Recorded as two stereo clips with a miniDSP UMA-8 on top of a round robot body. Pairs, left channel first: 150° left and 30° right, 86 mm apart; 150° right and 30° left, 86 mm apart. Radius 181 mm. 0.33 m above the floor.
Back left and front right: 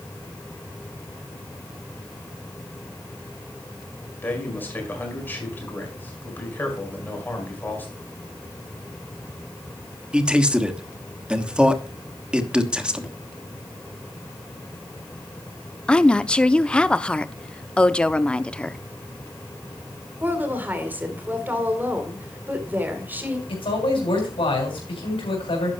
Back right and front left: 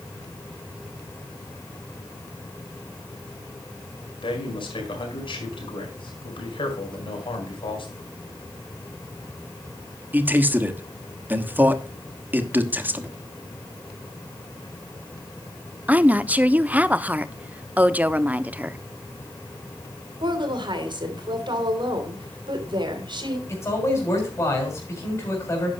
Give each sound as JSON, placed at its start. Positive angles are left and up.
{"t": 4.2, "sound": "a man speaking", "azimuth_deg": -140, "distance_m": 4.5}
{"t": 10.1, "sound": "a man speaking", "azimuth_deg": 30, "distance_m": 1.5}
{"t": 15.9, "sound": "a woman speaking", "azimuth_deg": 85, "distance_m": 0.9}
{"t": 20.2, "sound": "a woman speaking", "azimuth_deg": 35, "distance_m": 3.0}
{"t": 23.5, "sound": "a man speaking", "azimuth_deg": 155, "distance_m": 5.5}